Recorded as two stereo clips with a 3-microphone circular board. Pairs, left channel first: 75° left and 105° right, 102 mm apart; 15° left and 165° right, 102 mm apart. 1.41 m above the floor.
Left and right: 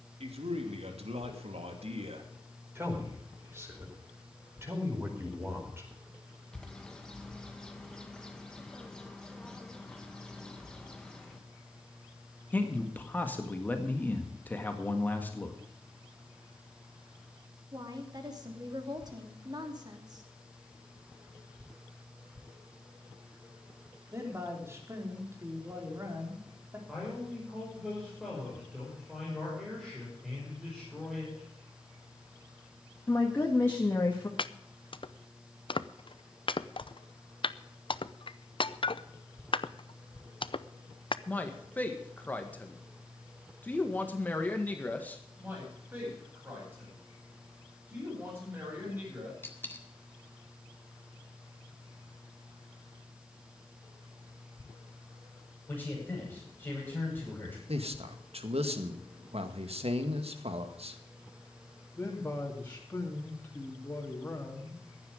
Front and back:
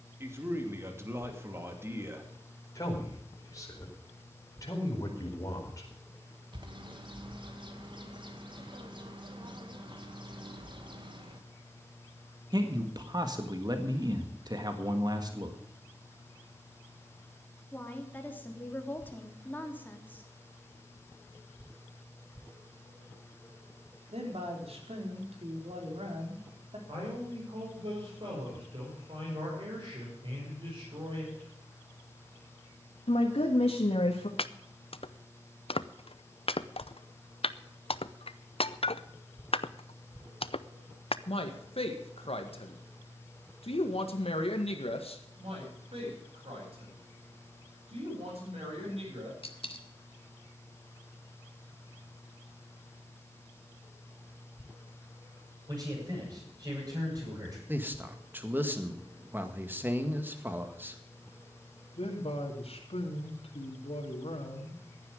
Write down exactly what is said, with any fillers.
It's really a delightful idea. Come, he said. Tell me what you want. Can't you possibly let me in to have one last look? Why, that is simply revolting. Nonsense. Then by the spoon to let it run. I only hope those fellows don't find our airship and destroy it. My good missionary for... My faith, cried Tim. Do you want to marry a negress? My faith, cried Tim. Do you want to marry a negress? When she had finished, she returned to her... They stopped to listen while he sang as follows. Then by the spoon to let it run.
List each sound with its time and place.
0.2 s a man speaking: 100° right, 2.5 m
2.8 s a man speaking: 40° right, 4.5 m
6.5 s a bird: 155° left, 2 m
12.5 s a man speaking: 145° left, 1.7 m
17.7 s a woman speaking: 55° right, 3 m
24.1 s a man speaking: 170° right, 4 m
26.9 s a man speaking: 165° left, 6 m
33.1 s a woman speaking: 5° left, 2 m
34.4 s chopping: 40° left, 0.6 m
41.3 s a man speaking: straight ahead, 1.8 m
45.4 s a man speaking: 175° right, 9.5 m
49.4 s a dropped coin: 5° left, 1.8 m
55.7 s a man speaking: 145° left, 9.5 m
57.7 s a man speaking: 95° right, 1.8 m
62.0 s a man speaking: 5° left, 3 m